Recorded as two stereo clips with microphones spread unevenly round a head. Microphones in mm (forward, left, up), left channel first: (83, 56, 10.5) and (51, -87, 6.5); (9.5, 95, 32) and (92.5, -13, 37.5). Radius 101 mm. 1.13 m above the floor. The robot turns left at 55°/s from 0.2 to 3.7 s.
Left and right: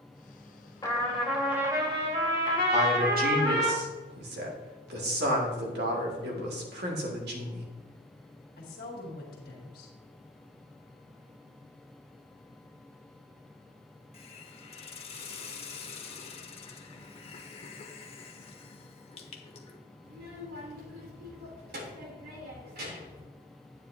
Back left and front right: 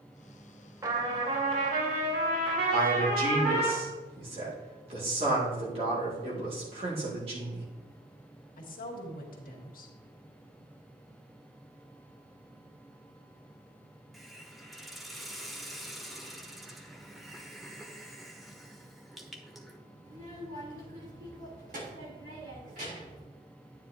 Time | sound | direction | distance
0.8 | a trumpet | 15° left | 3 m
2.7 | a man speaking | 60° right | 2 m
8.6 | a woman speaking | 120° left | 2 m
14.1 | a hiss | 35° left | 1.3 m
20.0 | a child speaking | 100° right | 3 m